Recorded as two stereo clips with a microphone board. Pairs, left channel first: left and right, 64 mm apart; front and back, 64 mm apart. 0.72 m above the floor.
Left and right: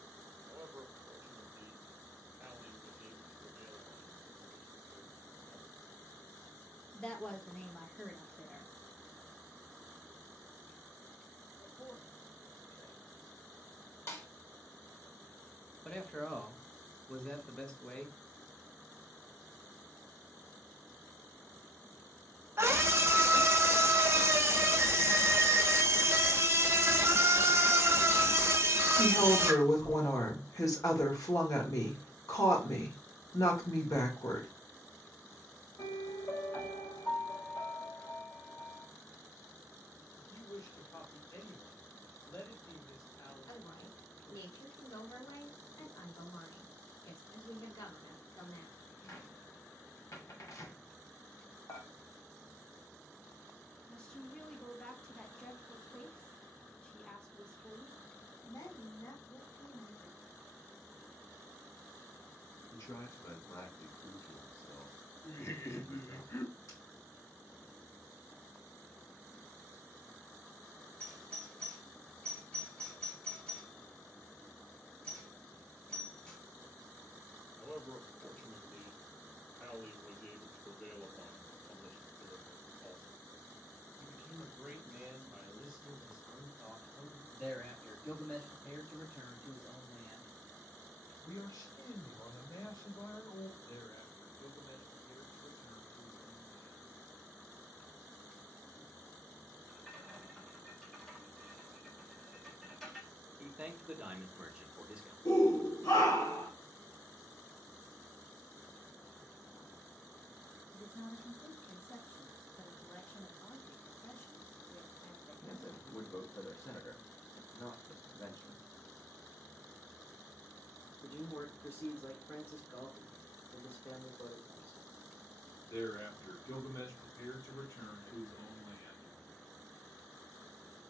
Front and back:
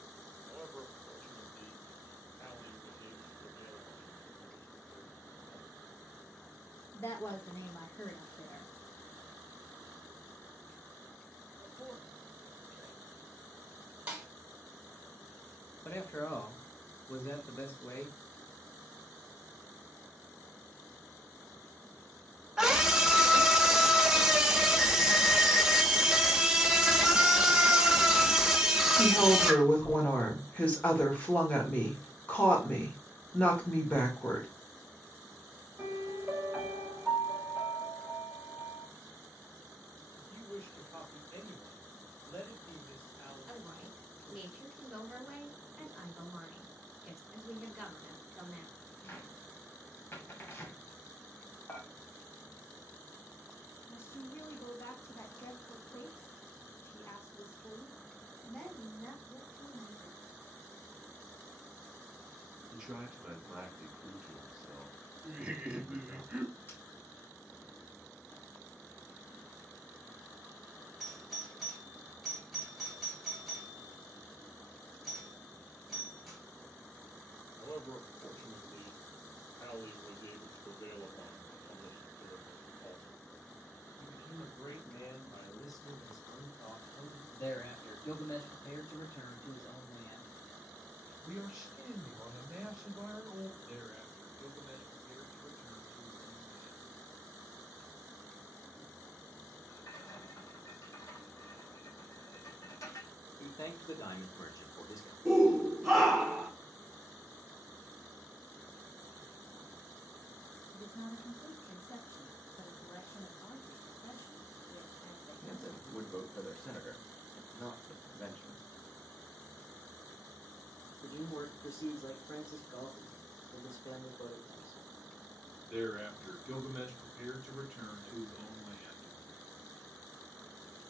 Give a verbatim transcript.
However, unfortunately, Hallie behaved to prevail on him before he could hold his breath. That was the name I heard up there. Of course. But after all, was that the best way? He held her with one arm, his other flung at me, caught me, knocked me backward. You wish to copy anyone, let it be Miss Hallie. All right. Nature can go her way, and I go mine. It's as we have gone up till now. Must you really go back to that dreadful place? She asked wistfully. Imagine that what came with it. He tried to let Blackie prove to himself. However, fortunately, Hallie was able to prevail upon the published therapist also. He became a great man by listening to his own thoughts. Thereafter, Gilgamesh prepared to return to his own land. We are standing on a mass of iron ore. Thereafter, Gilgamesh prepared to return to his own land. He thanked the diamond merchant for his help. Ooh, ha! It is not a complete conception, but a collection of object impressions with, as the Hanson would vote for their senator, not for the convention. The dream work proceeds like Francis Galton in his family photographs. Thereafter, Gilgamesh prepared to return to his own land.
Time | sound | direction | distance
0.5 | a man speaking | 100° right | 1.1 m
6.9 | a woman speaking | 20° left | 1.3 m
11.6 | a man speaking | 110° left | 1.6 m
14.1 | a snare drum | 120° left | 1.5 m
15.8 | a man speaking | 25° left | 0.9 m
22.6 | a scream | 105° right | 1.1 m
29.0 | a woman speaking | 65° left | 2 m
35.8 | a piano | 110° left | 3 m
40.1 | a woman speaking | 60° left | 2.5 m
43.5 | a woman speaking | 95° left | 2 m
49.0 | a cupboard door | 55° left | 1.4 m
51.7 | dishes clattering | 65° left | 1.2 m
53.9 | a woman speaking | 25° left | 1.1 m
58.4 | a woman speaking | 75° left | 2 m
62.7 | a man speaking | 105° left | 2.0 m
65.2 | laughter | 115° left | 0.8 m
66.7 | scissors | 55° left | 3 m
71.0 | a doorbell | 95° left | 1.6 m
77.6 | a man speaking | 20° left | 1.4 m
84.0 | a man speaking | 5° left | 2.5 m
87.3 | a man speaking | 20° left | 1.7 m
91.2 | a man speaking | 105° left | 3 m
93.6 | a man speaking | 95° left | 1.9 m
99.7 | a rattle | 5° left | 1.4 m
103.4 | a man speaking | 15° right | 1.3 m
105.2 | a shout | 100° left | 2 m
110.7 | a woman speaking | 40° left | 1.3 m
115.4 | a man speaking | 75° left | 1.0 m
121.0 | a man speaking | 40° left | 2 m
125.6 | a man speaking | 100° left | 2.5 m